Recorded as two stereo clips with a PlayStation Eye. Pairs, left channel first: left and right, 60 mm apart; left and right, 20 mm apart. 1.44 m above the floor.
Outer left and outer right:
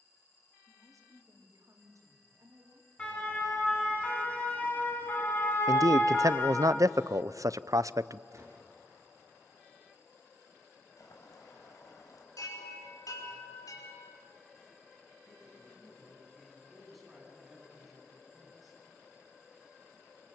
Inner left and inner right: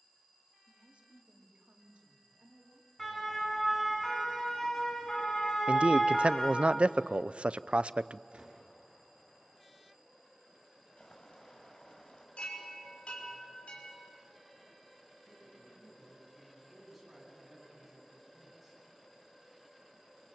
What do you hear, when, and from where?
0.7 s a woman speaking: 70° right (ahead or behind), 4 m
3.0 s a siren: 20° left (ahead or behind), 5 m; by 6.7 s 45° left (ahead or behind), 3.5 m
5.7 s a man speaking: 70° right (ahead or behind), 0.6 m
8.3 s a gunshot: 60° right (ahead or behind), 6 m
11.0 s boiling: 75° left (ahead or behind), 4 m
12.4 s a chime: 85° left, 5.5 m
15.3 s a man speaking: centre (ahead or behind), 10 m